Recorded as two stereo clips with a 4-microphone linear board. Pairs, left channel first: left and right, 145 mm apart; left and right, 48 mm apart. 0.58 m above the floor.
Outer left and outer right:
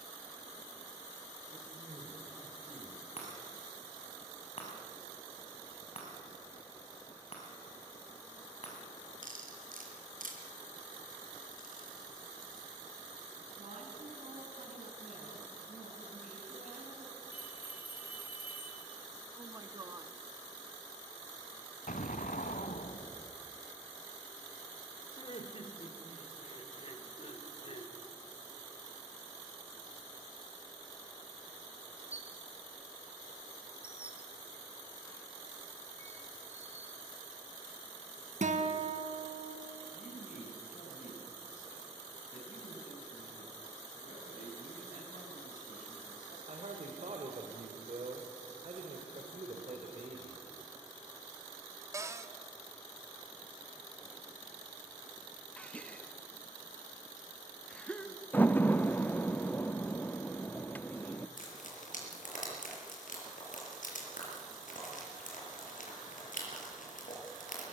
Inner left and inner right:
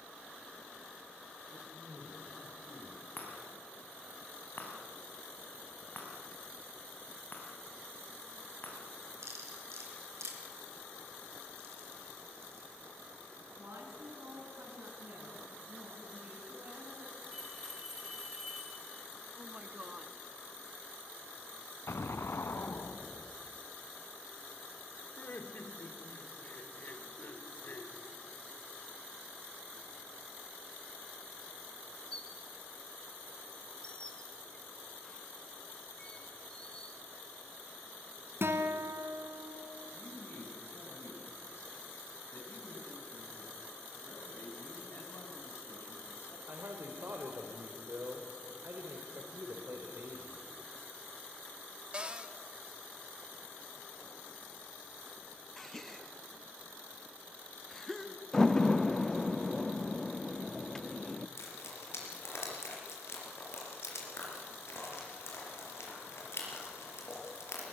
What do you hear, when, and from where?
1.5 s a man speaking: 30° right (ahead or behind), 2.5 m; by 3.1 s 20° right (ahead or behind), 3 m
3.2 s a chime: 50° left (ahead or behind), 4.5 m
9.2 s cutlery clinking: 80° right, 4 m
13.6 s a woman speaking: 60° right (ahead or behind), 6 m
17.3 s a bell: 10° right (ahead or behind), 4 m
19.4 s a woman speaking: 25° right (ahead or behind), 0.8 m
21.9 s an explosion: 75° left (ahead or behind), 1.1 m
25.2 s laughter: 45° left (ahead or behind), 2.5 m
32.1 s a squeak: 20° left (ahead or behind), 1.5 m
38.4 s a guitar: 60° right (ahead or behind), 1.6 m
39.9 s a man speaking: 65° left (ahead or behind), 4.5 m
46.5 s a man speaking: 55° right (ahead or behind), 2 m
51.9 s a cupboard door: 20° right (ahead or behind), 1.1 m
55.6 s a gasp: 10° left (ahead or behind), 0.9 m
58.3 s a door slam: 15° left (ahead or behind), 0.6 m
61.4 s frying: 70° left (ahead or behind), 5.5 m